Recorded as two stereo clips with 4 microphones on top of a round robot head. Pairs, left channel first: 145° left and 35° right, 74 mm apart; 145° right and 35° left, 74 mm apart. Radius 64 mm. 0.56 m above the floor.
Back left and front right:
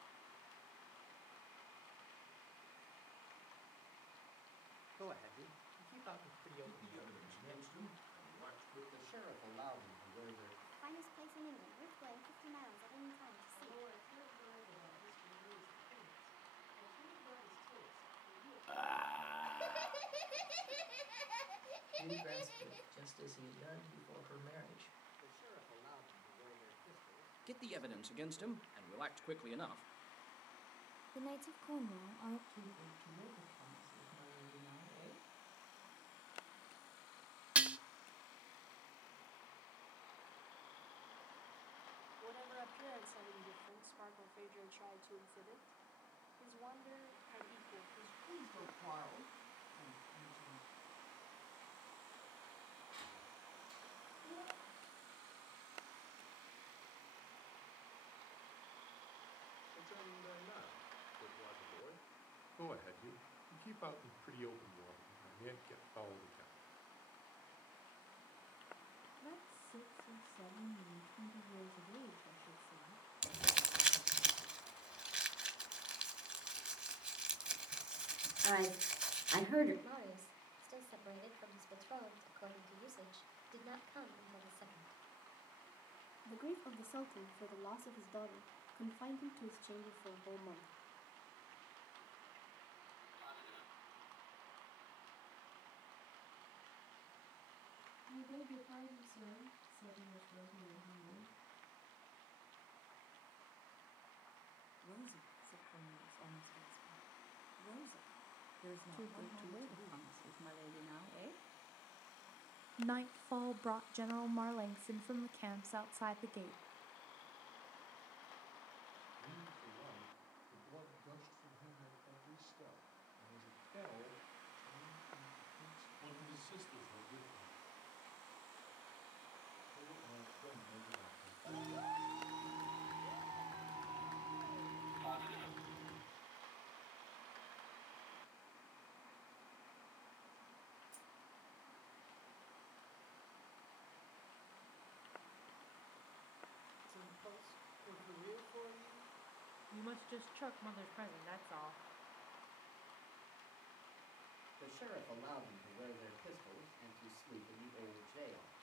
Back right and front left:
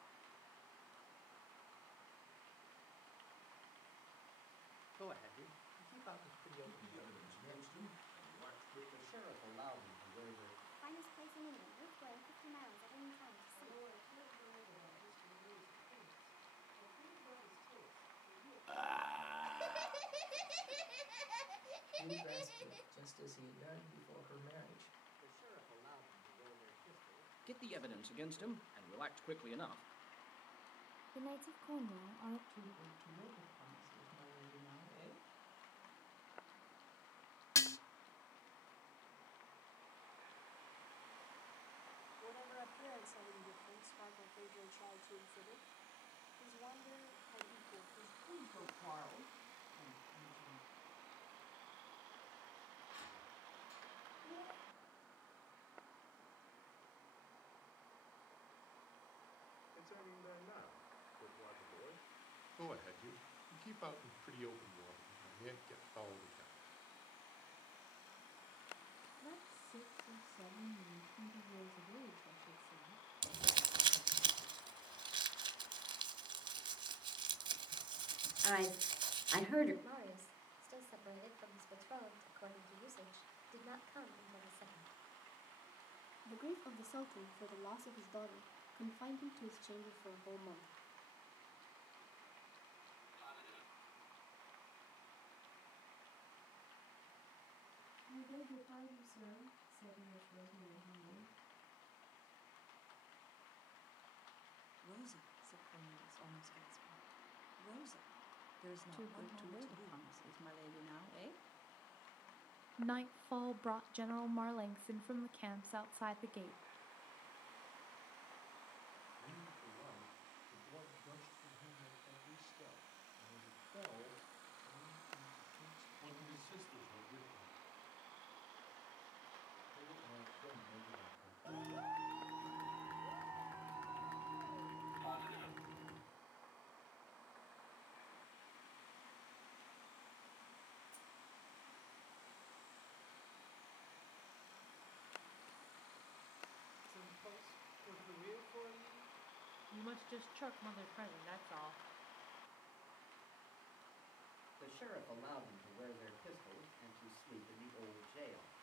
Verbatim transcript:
Go ahead, keep out the pretty open buildings, Mainstream, and watch with the sheriff allowed you to wear the finest place in England, worth going fifty miles at any time to see. Lady Bransfield, just as he had done before her marriage. The sheriff allowed them to wear their pistols. Get the evidence against him, and we'll act quickly enough. The Knights of Cornwall are too big to live with promises, you know, eh? Whatever appearance of indifference Sparkle Phaedra tried to exhibit, his wonder had equaled his painful quarrel. What's happening there now? Good water boy. Go ahead, you. You keep out in pretty open water. You can't get foul again. That's six or seven and twenty years of age, I should say. I, I heard her. Marius, still separated from his betrothed according to usage, did not come until the second. The grief of the Sultan for the loss of his daughter confined him to his chamber for a whole month. I beg your pardon, sir, said he with broken and humble. Rosa, said Cornelius, almost gasping. Rosa, there is not one to wait upon us, is my lady now, eh? Nightfall brought General Marlanx in from the camps outside the gate. We, for one, the blood gushed from him at every step, and as it fell, one of his sisters were with him. Some post for career for you? You must just chuck mother's present, that's all. The sheriff allowed them to wear their pistols and to sleep in the old jail.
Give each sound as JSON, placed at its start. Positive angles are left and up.
{"t": 5.0, "sound": "a man speaking", "azimuth_deg": -80, "distance_m": 1.2}
{"t": 6.6, "sound": "a man speaking", "azimuth_deg": -95, "distance_m": 4.5}
{"t": 8.9, "sound": "a man speaking", "azimuth_deg": -10, "distance_m": 2.5}
{"t": 10.6, "sound": "a woman speaking", "azimuth_deg": -90, "distance_m": 1.2}
{"t": 13.6, "sound": "a woman speaking", "azimuth_deg": 15, "distance_m": 3.0}
{"t": 18.7, "sound": "laughter", "azimuth_deg": 100, "distance_m": 0.6}
{"t": 22.0, "sound": "a man speaking", "azimuth_deg": -110, "distance_m": 3.0}
{"t": 25.2, "sound": "a man speaking", "azimuth_deg": -10, "distance_m": 2.5}
{"t": 27.5, "sound": "a man speaking", "azimuth_deg": -105, "distance_m": 0.8}
{"t": 31.1, "sound": "a woman speaking", "azimuth_deg": 55, "distance_m": 0.6}
{"t": 32.5, "sound": "a woman speaking", "azimuth_deg": -55, "distance_m": 3.0}
{"t": 37.5, "sound": "dishes clattering", "azimuth_deg": -105, "distance_m": 0.5}
{"t": 42.2, "sound": "a woman speaking", "azimuth_deg": -95, "distance_m": 1.2}
{"t": 48.3, "sound": "a woman speaking", "azimuth_deg": -80, "distance_m": 4.0}
{"t": 52.9, "sound": "a squeak", "azimuth_deg": -40, "distance_m": 3.0}
{"t": 54.2, "sound": "a child speaking", "azimuth_deg": -95, "distance_m": 4.0}
{"t": 59.8, "sound": "a man speaking", "azimuth_deg": -175, "distance_m": 1.9}
{"t": 62.6, "sound": "a man speaking", "azimuth_deg": 145, "distance_m": 1.2}
{"t": 69.2, "sound": "a woman speaking", "azimuth_deg": -165, "distance_m": 1.1}
{"t": 73.2, "sound": "crumpling", "azimuth_deg": 45, "distance_m": 1.0}
{"t": 78.4, "sound": "a woman speaking", "azimuth_deg": -50, "distance_m": 2.0}
{"t": 79.8, "sound": "a woman speaking", "azimuth_deg": -20, "distance_m": 2.5}
{"t": 86.2, "sound": "a woman speaking", "azimuth_deg": -165, "distance_m": 1.6}
{"t": 93.2, "sound": "a man speaking", "azimuth_deg": -65, "distance_m": 6.5}
{"t": 98.1, "sound": "a woman speaking", "azimuth_deg": -100, "distance_m": 6.5}
{"t": 104.8, "sound": "a woman speaking", "azimuth_deg": 140, "distance_m": 0.9}
{"t": 108.9, "sound": "a woman speaking", "azimuth_deg": -60, "distance_m": 1.2}
{"t": 112.8, "sound": "a woman speaking", "azimuth_deg": -25, "distance_m": 0.7}
{"t": 119.2, "sound": "a man speaking", "azimuth_deg": -60, "distance_m": 3.5}
{"t": 126.0, "sound": "a man speaking", "azimuth_deg": -40, "distance_m": 3.5}
{"t": 129.8, "sound": "a man speaking", "azimuth_deg": 170, "distance_m": 1.8}
{"t": 131.4, "sound": "a clap", "azimuth_deg": -35, "distance_m": 1.5}
{"t": 135.0, "sound": "a man speaking", "azimuth_deg": -100, "distance_m": 4.5}
{"t": 140.9, "sound": "keys jangling", "azimuth_deg": -70, "distance_m": 4.5}
{"t": 146.9, "sound": "a man speaking", "azimuth_deg": -50, "distance_m": 2.5}
{"t": 149.7, "sound": "a woman speaking", "azimuth_deg": -20, "distance_m": 1.1}
{"t": 154.6, "sound": "a man speaking", "azimuth_deg": -75, "distance_m": 3.0}